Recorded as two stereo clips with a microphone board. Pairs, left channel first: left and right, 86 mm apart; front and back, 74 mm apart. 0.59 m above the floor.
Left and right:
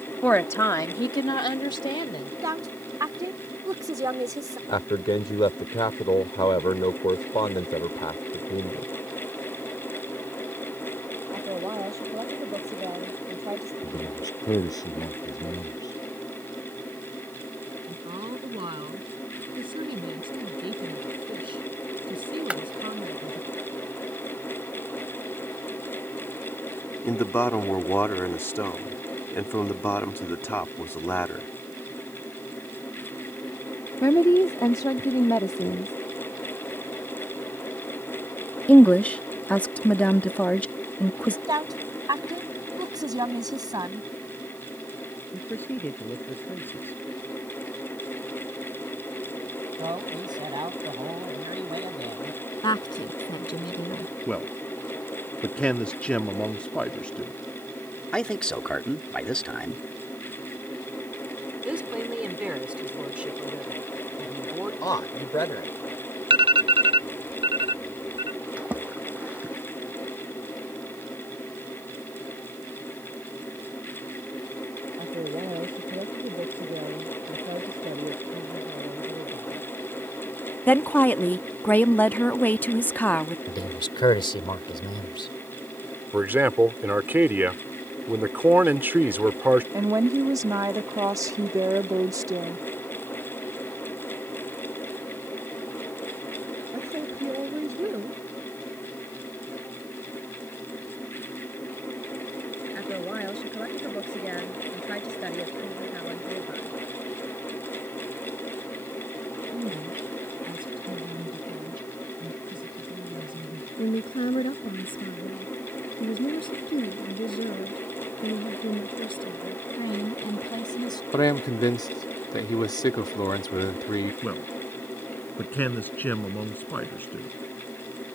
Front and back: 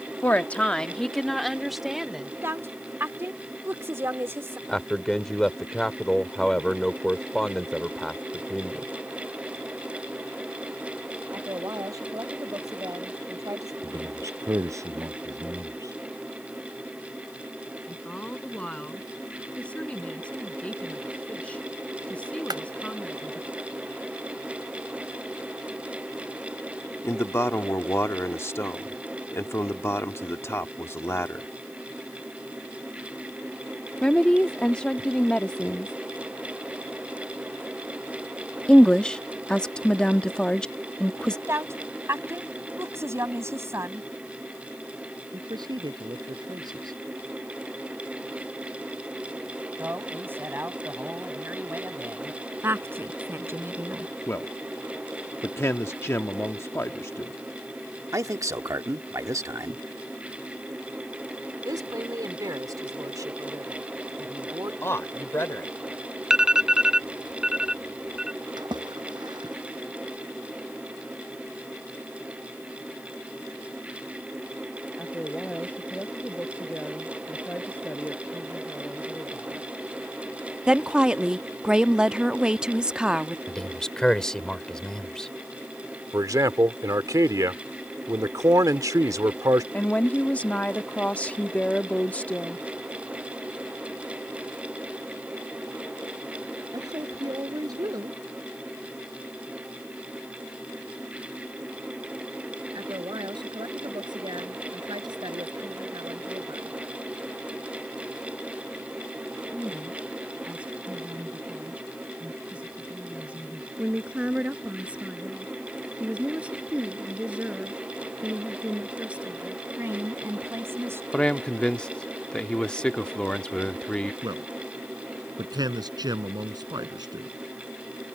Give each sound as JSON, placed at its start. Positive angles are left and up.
{"t": 0.2, "sound": "a woman speaking", "azimuth_deg": 35}
{"t": 2.4, "sound": "a woman speaking", "azimuth_deg": -125}
{"t": 4.7, "sound": "a man speaking", "azimuth_deg": 80}
{"t": 11.3, "sound": "a woman speaking", "azimuth_deg": -140}
{"t": 13.8, "sound": "a man speaking", "azimuth_deg": 135}
{"t": 17.9, "sound": "a woman speaking", "azimuth_deg": -75}
{"t": 22.5, "sound": "a clap", "azimuth_deg": -165}
{"t": 27.0, "sound": "a man speaking", "azimuth_deg": 35}
{"t": 34.0, "sound": "a woman speaking", "azimuth_deg": 70}
{"t": 38.7, "sound": "a woman speaking", "azimuth_deg": 55}
{"t": 41.5, "sound": "a woman speaking", "azimuth_deg": -130}
{"t": 45.3, "sound": "a man speaking", "azimuth_deg": 155}
{"t": 49.8, "sound": "a man speaking", "azimuth_deg": -120}
{"t": 52.6, "sound": "a woman speaking", "azimuth_deg": 125}
{"t": 54.3, "sound": "a man speaking", "azimuth_deg": 20}
{"t": 58.1, "sound": "a man speaking", "azimuth_deg": 165}
{"t": 61.6, "sound": "a woman speaking", "azimuth_deg": -165}
{"t": 64.8, "sound": "a man speaking", "azimuth_deg": 50}
{"t": 66.3, "sound": "an alarm", "azimuth_deg": -100}
{"t": 68.6, "sound": "a splash", "azimuth_deg": -165}
{"t": 74.9, "sound": "a woman speaking", "azimuth_deg": -70}
{"t": 80.7, "sound": "a woman speaking", "azimuth_deg": 120}
{"t": 83.5, "sound": "a man speaking", "azimuth_deg": 80}
{"t": 86.1, "sound": "a man speaking", "azimuth_deg": -150}
{"t": 89.7, "sound": "a woman speaking", "azimuth_deg": -65}
{"t": 96.7, "sound": "a woman speaking", "azimuth_deg": -145}
{"t": 102.7, "sound": "a woman speaking", "azimuth_deg": 170}
{"t": 109.5, "sound": "a woman speaking", "azimuth_deg": -105}
{"t": 113.8, "sound": "a woman speaking", "azimuth_deg": 105}
{"t": 119.8, "sound": "a woman speaking", "azimuth_deg": 125}
{"t": 121.1, "sound": "a man speaking", "azimuth_deg": 75}
{"t": 124.2, "sound": "a man speaking", "azimuth_deg": 160}